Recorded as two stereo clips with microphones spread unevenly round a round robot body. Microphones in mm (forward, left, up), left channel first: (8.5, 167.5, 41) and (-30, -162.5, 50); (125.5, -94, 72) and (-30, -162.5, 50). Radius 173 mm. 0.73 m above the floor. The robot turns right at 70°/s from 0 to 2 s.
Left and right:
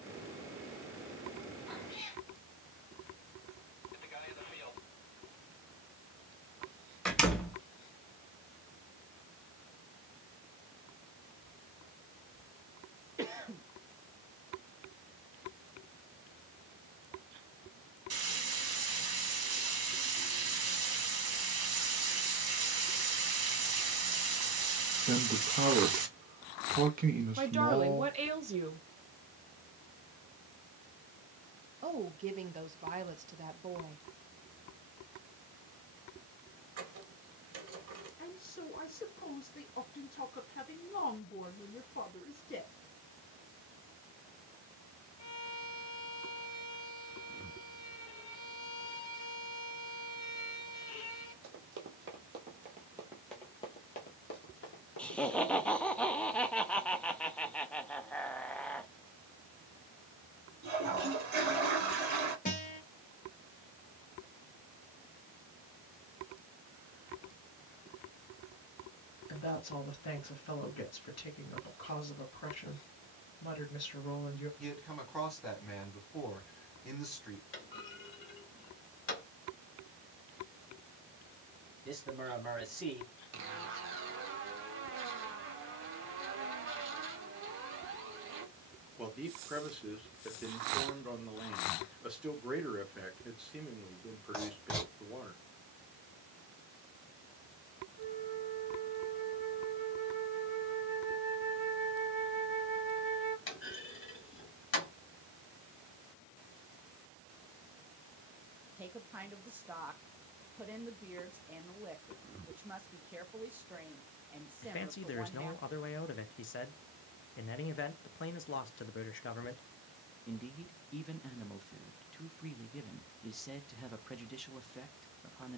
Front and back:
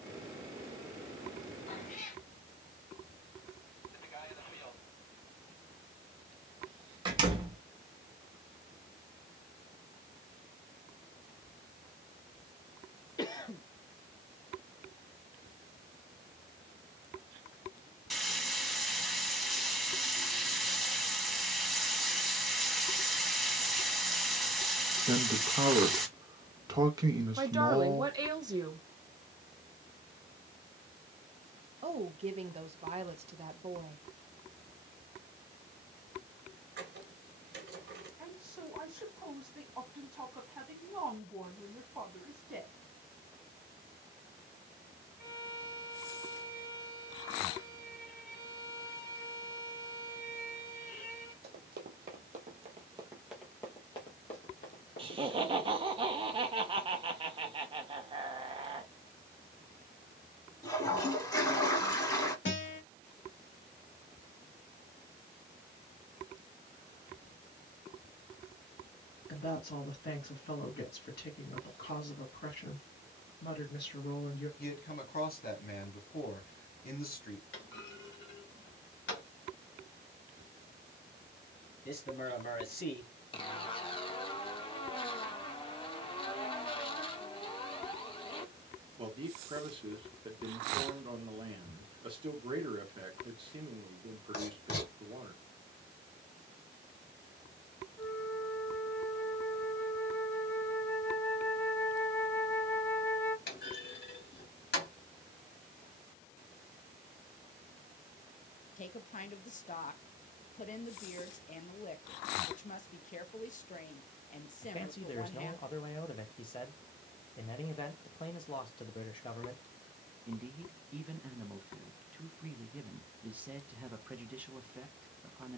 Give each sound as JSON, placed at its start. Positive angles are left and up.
{"t": 1.7, "sound": "a cat meowing", "azimuth_deg": -10, "distance_m": 0.6}
{"t": 3.9, "sound": "a man speaking", "azimuth_deg": 85, "distance_m": 1.0}
{"t": 7.0, "sound": "a door slam", "azimuth_deg": 170, "distance_m": 0.7}
{"t": 13.2, "sound": "a cough", "azimuth_deg": -25, "distance_m": 0.6}
{"t": 18.1, "sound": "frying", "azimuth_deg": -75, "distance_m": 1.4}
{"t": 25.1, "sound": "a man speaking", "azimuth_deg": -140, "distance_m": 0.9}
{"t": 27.4, "sound": "a woman speaking", "azimuth_deg": -150, "distance_m": 0.6}
{"t": 31.8, "sound": "a woman speaking", "azimuth_deg": -155, "distance_m": 0.5}
{"t": 36.8, "sound": "a squeak", "azimuth_deg": -140, "distance_m": 1.0}
{"t": 38.2, "sound": "a woman speaking", "azimuth_deg": 135, "distance_m": 1.3}
{"t": 45.2, "sound": "a violin", "azimuth_deg": 45, "distance_m": 0.6}
{"t": 51.4, "sound": "running footsteps", "azimuth_deg": -140, "distance_m": 1.2}
{"t": 55.0, "sound": "laughter", "azimuth_deg": 165, "distance_m": 0.6}
{"t": 60.6, "sound": "a toilet flushing", "azimuth_deg": -40, "distance_m": 1.1}
{"t": 62.5, "sound": "a guitar", "azimuth_deg": 15, "distance_m": 1.6}
{"t": 69.3, "sound": "a woman speaking", "azimuth_deg": 50, "distance_m": 2.0}
{"t": 74.6, "sound": "a man speaking", "azimuth_deg": -5, "distance_m": 2.0}
{"t": 77.5, "sound": "a clunk", "azimuth_deg": 30, "distance_m": 1.6}
{"t": 81.8, "sound": "a man speaking", "azimuth_deg": -5, "distance_m": 2.0}
{"t": 83.3, "sound": "a zipper", "azimuth_deg": -40, "distance_m": 0.8}
{"t": 89.0, "sound": "a man speaking", "azimuth_deg": 175, "distance_m": 1.1}
{"t": 94.3, "sound": "writing", "azimuth_deg": -5, "distance_m": 1.8}
{"t": 98.0, "sound": "a flute", "azimuth_deg": -45, "distance_m": 0.8}
{"t": 103.5, "sound": "a clunk", "azimuth_deg": 35, "distance_m": 1.9}
{"t": 108.8, "sound": "a woman speaking", "azimuth_deg": -10, "distance_m": 0.7}
{"t": 114.6, "sound": "a man speaking", "azimuth_deg": 75, "distance_m": 0.5}
{"t": 120.3, "sound": "a man speaking", "azimuth_deg": 170, "distance_m": 0.6}